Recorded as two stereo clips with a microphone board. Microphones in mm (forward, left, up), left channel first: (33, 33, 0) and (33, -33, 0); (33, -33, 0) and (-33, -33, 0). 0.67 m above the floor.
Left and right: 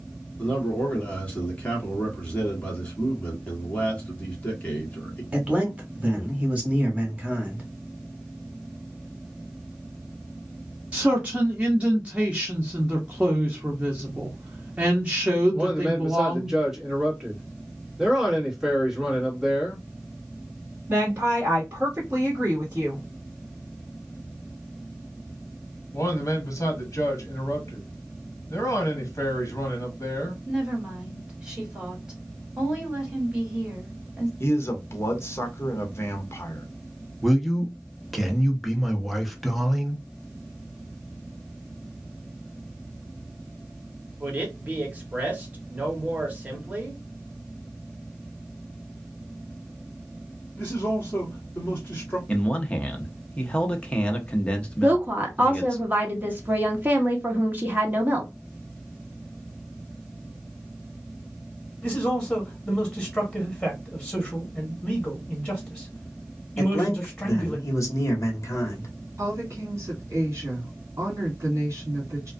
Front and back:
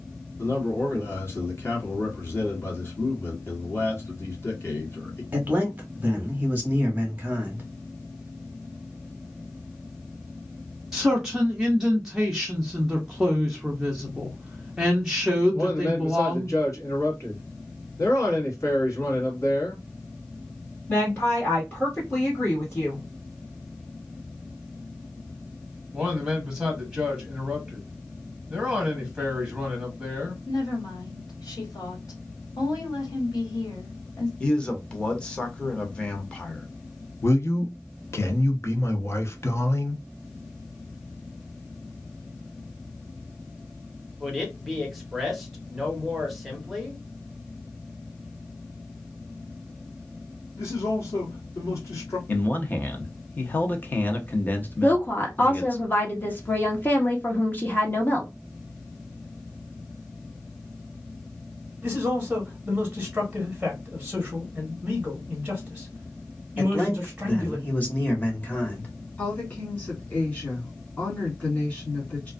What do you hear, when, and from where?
0.4 s a man speaking: 30° left, 1.3 m
5.3 s a man speaking: 135° right, 1.0 m
10.9 s a man speaking: 100° right, 0.7 m
15.5 s a man speaking: 10° right, 1.4 m
20.9 s a woman speaking: 40° right, 1.4 m
25.9 s a man speaking: 95° left, 0.8 m
30.5 s a woman speaking: 15° right, 1.6 m
34.4 s a man speaking: 65° left, 0.8 m
37.2 s a man speaking: straight ahead, 0.6 m
44.2 s a man speaking: 90° right, 1.0 m
50.6 s a man speaking: 25° left, 1.1 m
52.3 s a man speaking: 30° left, 0.6 m
54.8 s a woman speaking: 45° right, 0.8 m
61.8 s a man speaking: 150° left, 1.0 m
66.6 s a man speaking: 60° left, 1.1 m
69.2 s a woman speaking: 60° right, 1.8 m